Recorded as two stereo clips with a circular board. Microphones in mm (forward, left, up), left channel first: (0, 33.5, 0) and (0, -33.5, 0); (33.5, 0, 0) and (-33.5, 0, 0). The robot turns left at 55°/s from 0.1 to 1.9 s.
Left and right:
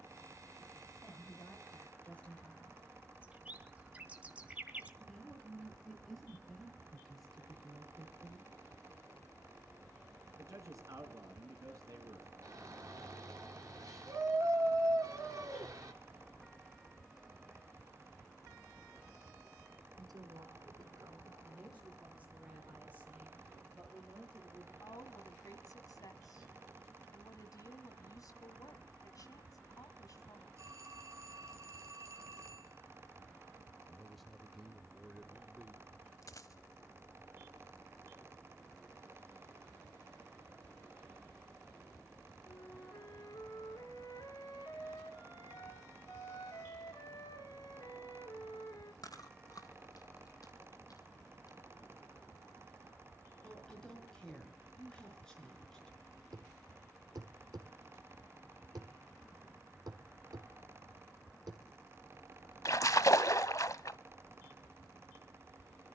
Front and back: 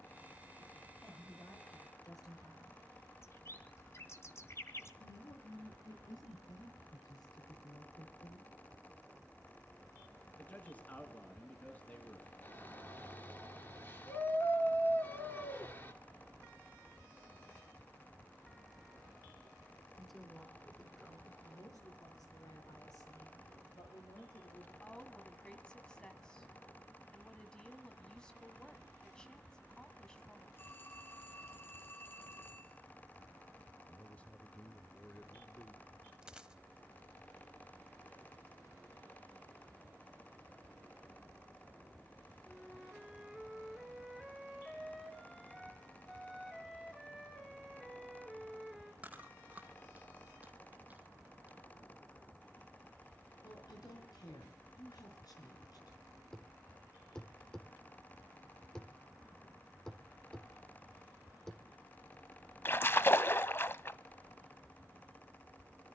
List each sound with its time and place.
1.0 s a woman speaking: 70° left, 5.5 m; by 2.8 s 20° left, 5.5 m
3.2 s a bird: 30° right, 1.7 m
5.0 s a woman speaking: straight ahead, 6 m
10.4 s a man speaking: 65° right, 4 m
12.4 s a shout: 55° right, 5.5 m
20.0 s a woman speaking: 85° right, 4 m
21.4 s a woman speaking: 20° right, 6.5 m
24.8 s a woman speaking: 75° left, 2 m
30.6 s a phone ringing: 50° right, 2 m
33.9 s a man speaking: straight ahead, 0.9 m
36.2 s a dropped coin: 105° left, 0.8 m
42.5 s a flute: 90° left, 4.5 m
49.0 s chewing: 115° left, 2 m
53.4 s a woman speaking: 10° left, 5.5 m
56.3 s a thud: 80° right, 1.8 m
62.6 s a splash: 55° left, 0.5 m